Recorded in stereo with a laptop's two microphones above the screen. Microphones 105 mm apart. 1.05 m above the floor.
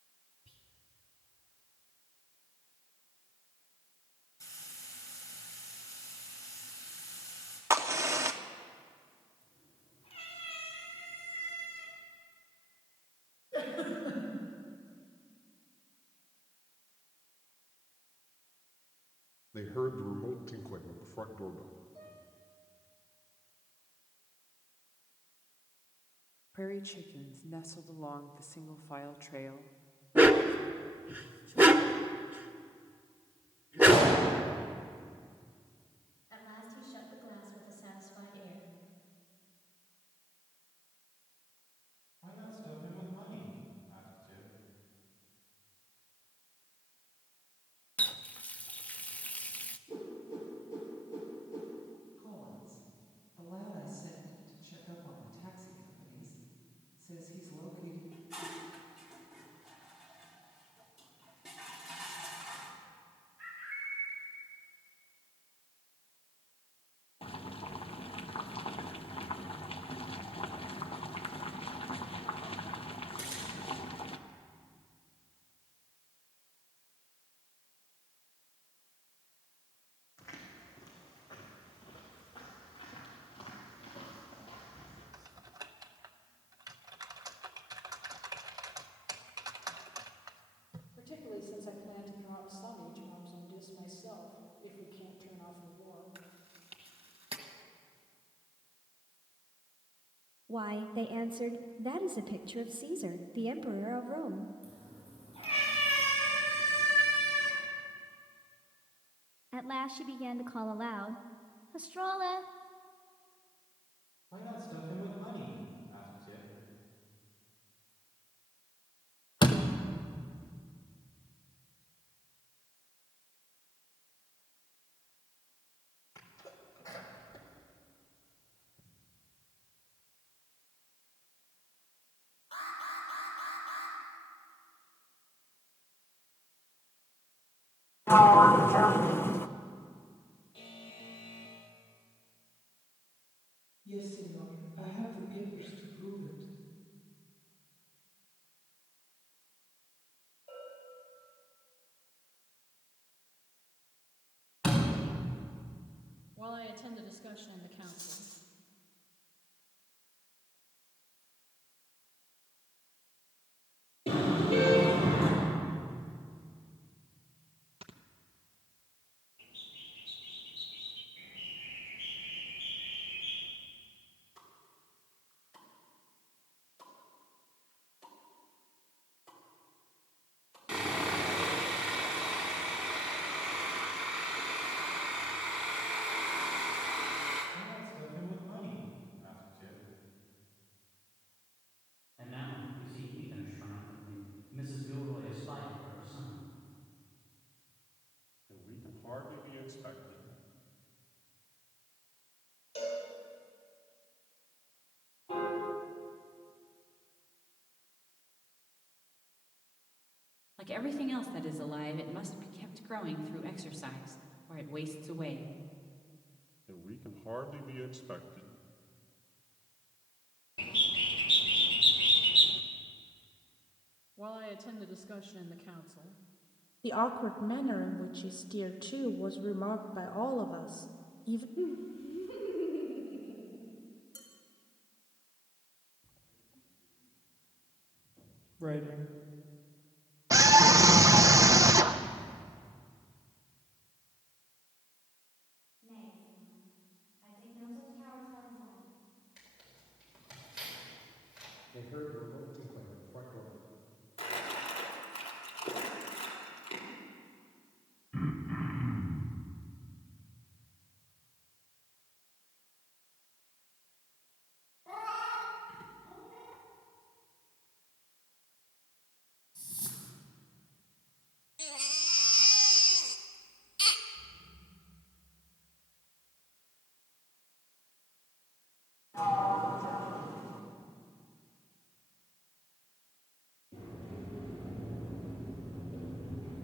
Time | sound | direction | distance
0.5 | whispering | 80° left | 2.5 m
4.4 | frying | 35° left (ahead or behind) | 2.5 m
7.7 | a crack | 30° right (ahead or behind) | 0.6 m
9.4 | a cat meowing | 75° left (ahead or behind) | 3 m
13.5 | a giggle | 45° left (ahead or behind) | 3 m
19.5 | a man speaking | 25° left (ahead or behind) | 1.0 m
21.9 | a piano | 45° left (ahead or behind) | 7.5 m
26.5 | a woman speaking | 25° left (ahead or behind) | 0.8 m
30.1 | a dog barking | 20° right (ahead or behind) | 1.0 m
33.9 | a gunshot | 60° left (ahead or behind) | 4.5 m
36.3 | a woman speaking | 35° left (ahead or behind) | 4.5 m
42.2 | a man speaking | 40° left (ahead or behind) | 7 m
48.0 | a running tap | 15° left (ahead or behind) | 0.6 m
49.9 | a whoosh | 30° left (ahead or behind) | 4 m
52.2 | a woman speaking | 30° left (ahead or behind) | 7.5 m
58.1 | dishes clattering | 5° right (ahead or behind) | 1.6 m
63.4 | a bird | 5° right (ahead or behind) | 7.5 m
67.2 | boiling | 65° left (ahead or behind) | 0.6 m
73.2 | a camera shutter | 20° right (ahead or behind) | 5 m
80.2 | footsteps | 25° left (ahead or behind) | 3 m
85.1 | typing on a keyboard | 35° right (ahead or behind) | 0.7 m
91.0 | a woman speaking | 50° left (ahead or behind) | 3.5 m
96.2 | chewing | 65° right (ahead or behind) | 1.5 m
100.5 | a woman speaking | 50° right (ahead or behind) | 0.9 m
104.6 | a cat meowing | 75° left (ahead or behind) | 5.5 m
109.5 | a woman speaking | 10° right (ahead or behind) | 0.6 m
114.3 | a man speaking | 40° left (ahead or behind) | 3.5 m
119.4 | a door slam | 45° left (ahead or behind) | 0.8 m
126.2 | a sneeze | 35° left (ahead or behind) | 2.5 m
132.5 | an alarm | 80° left | 3.5 m
138.1 | a sliding door | 20° left (ahead or behind) | 0.5 m
140.5 | a buzzer | 55° left (ahead or behind) | 1.5 m
143.8 | a woman speaking | 85° left | 7 m
150.5 | a bell | 80° left | 6.5 m
154.6 | a door slam | 5° left (ahead or behind) | 4.5 m
156.4 | a woman speaking | 65° right (ahead or behind) | 1.5 m
157.8 | a rattle | 40° left (ahead or behind) | 0.9 m
164.1 | a car horn | 65° left (ahead or behind) | 7.5 m
167.8 | snoring | 65° right (ahead or behind) | 0.7 m
169.4 | a bird | 40° right (ahead or behind) | 1.8 m
171.2 | a bird | 25° left (ahead or behind) | 6 m
174.3 | a pop | centre (ahead or behind) | 3.5 m
180.7 | sawing | 5° right (ahead or behind) | 2.5 m
187.5 | a man speaking | 20° left (ahead or behind) | 6 m
192.2 | a man speaking | 10° right (ahead or behind) | 4 m
198.5 | a man speaking | 30° left (ahead or behind) | 2.5 m
202.8 | a cowbell | 80° left | 4.5 m
205.3 | a piano | 70° left (ahead or behind) | 7 m
210.6 | a woman speaking | centre (ahead or behind) | 1.4 m
216.7 | a man speaking | 10° right (ahead or behind) | 1.1 m
220.6 | a bird | 50° left (ahead or behind) | 0.7 m
224.2 | a woman speaking | 15° right (ahead or behind) | 1.1 m
226.8 | a woman speaking | 45° left (ahead or behind) | 1.1 m
231.6 | laughter | 75° left (ahead or behind) | 2 m
234.2 | dishes clattering | 40° left (ahead or behind) | 2.5 m
236.0 | writing | 10° right (ahead or behind) | 1.0 m
240.3 | a scream | 30° right (ahead or behind) | 0.7 m
245.8 | a woman speaking | 5° left (ahead or behind) | 6.5 m
249.4 | tearing paper | 5° right (ahead or behind) | 4.5 m
251.7 | a man speaking | 75° left (ahead or behind) | 2 m
254.2 | crumpling | 80° left | 2.5 m
258.1 | throat clearing | 10° left (ahead or behind) | 1.6 m
264.9 | a cat meowing | centre (ahead or behind) | 2 m
269.6 | a whoosh | 50° left (ahead or behind) | 2 m
271.6 | a baby crying | 50° left (ahead or behind) | 0.7 m
274.1 | a splash | 10° left (ahead or behind) | 6 m
279.1 | a sliding door | 30° left (ahead or behind) | 1.9 m
283.7 | a sliding door | 60° left (ahead or behind) | 6.5 m